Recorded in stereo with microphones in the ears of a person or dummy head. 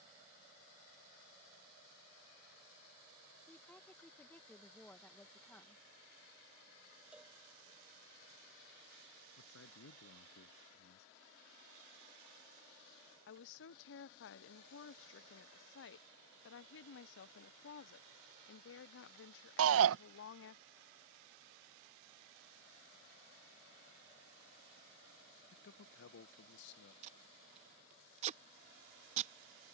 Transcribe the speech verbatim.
He practically predicted the war that was to come. What side do you belong to? He asked. I was so terrified and horror-stricken at the sight that I hid myself in a closet and dared not venture out until long after. Picked up a pebble from the snow.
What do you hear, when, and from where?
3.5 s a woman speaking: 5° left (ahead or behind)
7.1 s a cowbell: 5° right (ahead or behind)
9.4 s a man speaking: 85° left
13.3 s a woman speaking: 65° left (ahead or behind)
19.6 s a shout: 65° right (ahead or behind)
25.5 s a man speaking: 65° left (ahead or behind)
27.0 s tape being pulled: 35° right (ahead or behind)